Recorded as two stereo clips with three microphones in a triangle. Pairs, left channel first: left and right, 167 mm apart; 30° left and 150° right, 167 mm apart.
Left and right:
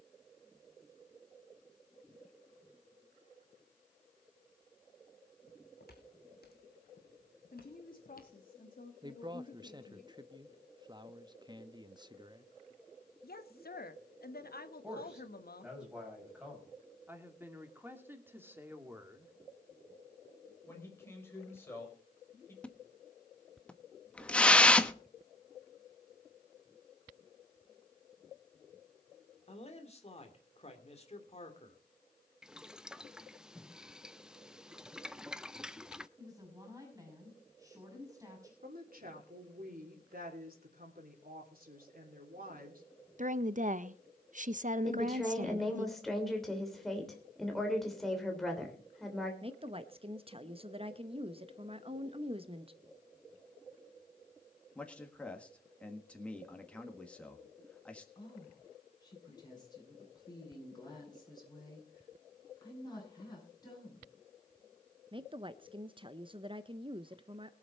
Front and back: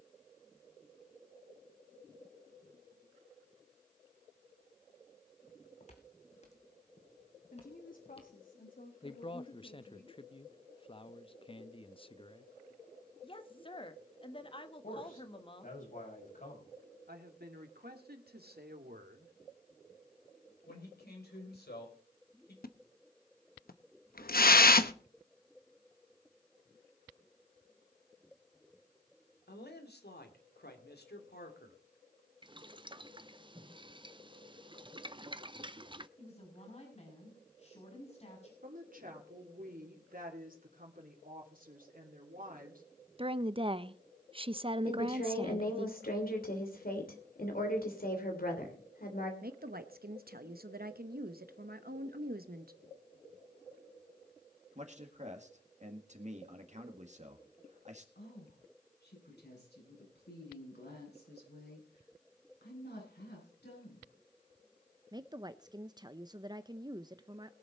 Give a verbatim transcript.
Continue this process until they brought her sent her tribute, flowers, candy, and cigarette. Yes, sir. And then I will call her, Mama. That is why I have come. I have been requested to say a word. When he came to himself, he... A landslide, cried Mister Parker. He was a one-eyed man, short in stature. From the chapel, we, that is, the company officers and their wives. During the day, she sat in the grandstand. Betraying a nameless stranger to his fate in order to save her brother, had Mark. Make the Whiteskins tell you so that I can use it for my own amusement. Much depressed, and to me unaccountably so, I. St- oh, she protested with a pleading glance his way. I'm not half done. Make the Whiteskins tell you so that I can use it for my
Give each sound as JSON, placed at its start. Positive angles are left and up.
{"t": 5.5, "sound": "footsteps", "azimuth_deg": 75, "distance_m": 4.0}
{"t": 7.5, "sound": "a woman speaking", "azimuth_deg": 60, "distance_m": 1.5}
{"t": 9.0, "sound": "a man speaking", "azimuth_deg": -30, "distance_m": 0.8}
{"t": 13.2, "sound": "a woman speaking", "azimuth_deg": 85, "distance_m": 1.1}
{"t": 14.8, "sound": "a man speaking", "azimuth_deg": -5, "distance_m": 6.0}
{"t": 17.1, "sound": "a man speaking", "azimuth_deg": -165, "distance_m": 2.0}
{"t": 20.7, "sound": "a man speaking", "azimuth_deg": 15, "distance_m": 5.0}
{"t": 22.6, "sound": "a splash", "azimuth_deg": 10, "distance_m": 0.8}
{"t": 29.5, "sound": "a man speaking", "azimuth_deg": 40, "distance_m": 2.5}
{"t": 32.4, "sound": "boiling", "azimuth_deg": -170, "distance_m": 0.5}
{"t": 36.2, "sound": "a woman speaking", "azimuth_deg": -15, "distance_m": 6.0}
{"t": 38.6, "sound": "a woman speaking", "azimuth_deg": -120, "distance_m": 3.0}
{"t": 43.2, "sound": "a woman speaking", "azimuth_deg": -100, "distance_m": 0.6}
{"t": 44.9, "sound": "a woman speaking", "azimuth_deg": 0, "distance_m": 3.0}
{"t": 49.4, "sound": "a woman speaking", "azimuth_deg": -145, "distance_m": 0.8}
{"t": 54.8, "sound": "a man speaking", "azimuth_deg": 175, "distance_m": 1.7}
{"t": 58.1, "sound": "a woman speaking", "azimuth_deg": 25, "distance_m": 8.0}
{"t": 65.1, "sound": "a woman speaking", "azimuth_deg": -110, "distance_m": 0.5}